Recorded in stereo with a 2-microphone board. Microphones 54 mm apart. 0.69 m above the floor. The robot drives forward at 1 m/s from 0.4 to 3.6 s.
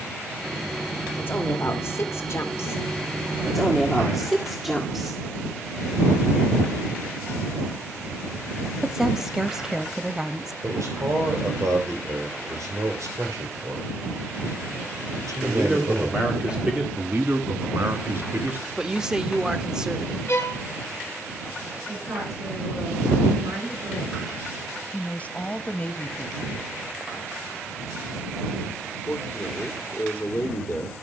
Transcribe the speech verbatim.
It's only about six jumps. It's only about six jumps. But Zeb scarce cared for the guns. It was far above the earth. There's no expression for it. The leader of America's biggest, the leader of America's biggest. But you say you are conservative. It's not very well. He knows all the Navy people. What, the Navy does?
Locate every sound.
1.2 s a woman speaking: 40° left (ahead or behind), 1.8 m; by 2.8 s 50° left (ahead or behind), 1.5 m
3.5 s a woman speaking: centre (ahead or behind), 1.5 m
8.8 s a woman speaking: 5° right (ahead or behind), 0.5 m
10.6 s a man speaking: 70° right (ahead or behind), 3 m
15.4 s a man speaking: 20° right (ahead or behind), 2 m
17.0 s a man speaking: 45° right (ahead or behind), 1.5 m
18.8 s a man speaking: 15° right (ahead or behind), 0.8 m
20.3 s a violin: 55° left (ahead or behind), 1.3 m
21.9 s a woman speaking: 55° right (ahead or behind), 7.5 m
24.9 s a woman speaking: 30° left (ahead or behind), 0.6 m
29.1 s a man speaking: 45° left (ahead or behind), 1.4 m